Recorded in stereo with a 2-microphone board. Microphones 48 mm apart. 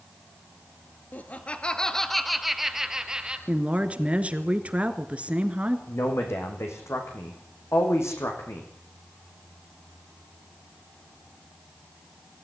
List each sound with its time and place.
1.1 s laughter: 35° left (ahead or behind), 1.6 m; by 3.4 s 20° right (ahead or behind), 2.5 m
3.5 s a woman speaking: 25° right (ahead or behind), 1.8 m
5.9 s a man speaking: 70° left (ahead or behind), 6 m